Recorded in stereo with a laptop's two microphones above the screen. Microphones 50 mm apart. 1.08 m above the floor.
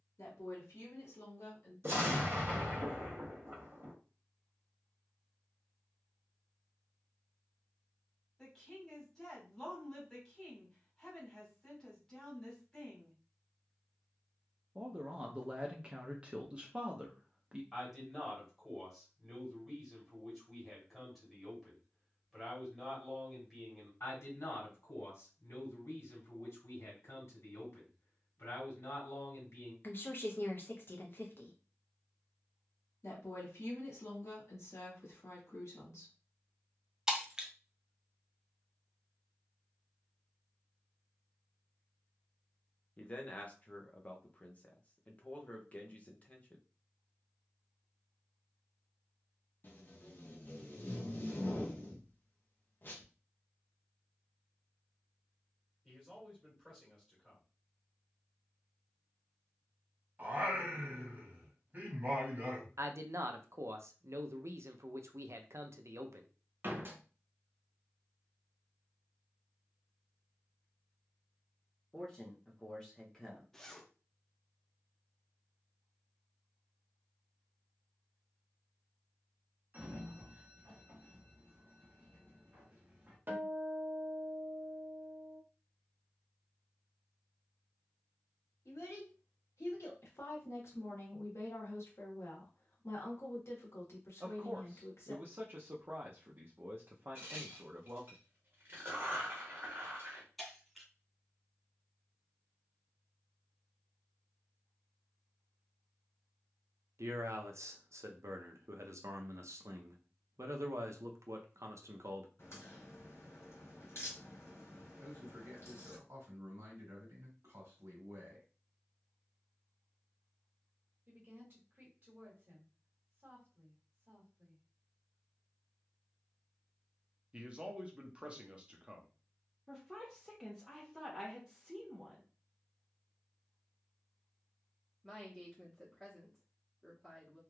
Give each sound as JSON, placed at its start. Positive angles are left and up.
{"t": 0.2, "sound": "a woman speaking", "side_deg": 75, "distance_m": 1.6}
{"t": 1.8, "sound": "an explosion", "side_deg": -50, "distance_m": 1.2}
{"t": 8.4, "sound": "a woman speaking", "side_deg": 10, "distance_m": 1.7}
{"t": 14.8, "sound": "a man speaking", "side_deg": -20, "distance_m": 0.6}
{"t": 17.7, "sound": "a man speaking", "side_deg": 0, "distance_m": 1.9}
{"t": 24.0, "sound": "a man speaking", "side_deg": 70, "distance_m": 2.0}
{"t": 29.8, "sound": "a woman speaking", "side_deg": 45, "distance_m": 0.8}
{"t": 33.0, "sound": "a woman speaking", "side_deg": 70, "distance_m": 1.6}
{"t": 37.1, "sound": "breaking glass", "side_deg": -10, "distance_m": 0.6}
{"t": 43.0, "sound": "a man speaking", "side_deg": 30, "distance_m": 0.5}
{"t": 49.6, "sound": "tape being pulled", "side_deg": 40, "distance_m": 0.6}
{"t": 55.8, "sound": "a man speaking", "side_deg": 0, "distance_m": 1.7}
{"t": 60.2, "sound": "singing", "side_deg": -40, "distance_m": 1.1}
{"t": 62.8, "sound": "a man speaking", "side_deg": -65, "distance_m": 0.5}
{"t": 66.6, "sound": "a door slam", "side_deg": -45, "distance_m": 0.6}
{"t": 71.9, "sound": "a man speaking", "side_deg": 15, "distance_m": 0.6}
{"t": 73.5, "sound": "a zipper", "side_deg": 10, "distance_m": 0.5}
{"t": 79.7, "sound": "a sliding door", "side_deg": -35, "distance_m": 1.2}
{"t": 83.3, "sound": "a guitar", "side_deg": -40, "distance_m": 0.9}
{"t": 88.7, "sound": "a child speaking", "side_deg": 75, "distance_m": 1.6}
{"t": 90.0, "sound": "a woman speaking", "side_deg": 60, "distance_m": 1.2}
{"t": 94.2, "sound": "a man speaking", "side_deg": -45, "distance_m": 0.6}
{"t": 97.2, "sound": "a crack", "side_deg": -45, "distance_m": 1.4}
{"t": 100.4, "sound": "breaking glass", "side_deg": 0, "distance_m": 2.0}
{"t": 107.0, "sound": "a man speaking", "side_deg": -70, "distance_m": 0.6}
{"t": 112.4, "sound": "a crack", "side_deg": 65, "distance_m": 1.9}
{"t": 115.0, "sound": "a man speaking", "side_deg": -75, "distance_m": 1.5}
{"t": 121.1, "sound": "a woman speaking", "side_deg": -40, "distance_m": 1.5}
{"t": 127.3, "sound": "a man speaking", "side_deg": -25, "distance_m": 0.7}
{"t": 129.7, "sound": "a woman speaking", "side_deg": -5, "distance_m": 1.0}
{"t": 135.0, "sound": "a woman speaking", "side_deg": 0, "distance_m": 0.9}